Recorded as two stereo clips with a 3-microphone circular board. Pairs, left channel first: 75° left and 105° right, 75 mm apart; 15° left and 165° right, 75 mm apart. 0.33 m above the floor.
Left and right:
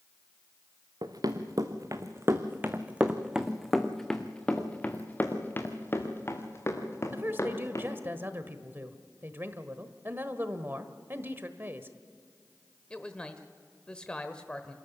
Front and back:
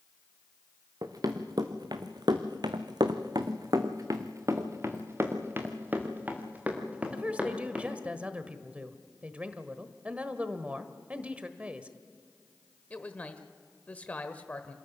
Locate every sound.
1.0 s running footsteps: 130° right, 2 m; by 8.0 s 120° left, 4 m
7.1 s a woman speaking: 115° right, 1.2 m
12.9 s a man speaking: 30° left, 1.1 m